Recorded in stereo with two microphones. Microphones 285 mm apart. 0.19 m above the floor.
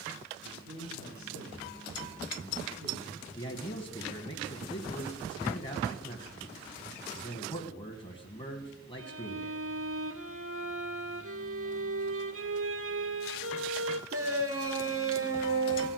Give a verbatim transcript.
The ideal speaker makes the complete words stand out like nothing. The important words are submerged like screen day.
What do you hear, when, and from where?
0.4 s a man speaking: 80° right, 7.5 m
3.4 s a man speaking: 20° left (ahead or behind), 1.6 m
9.0 s a violin: 50° right (ahead or behind), 1.1 m
14.1 s a shout: 55° right (ahead or behind), 2.5 m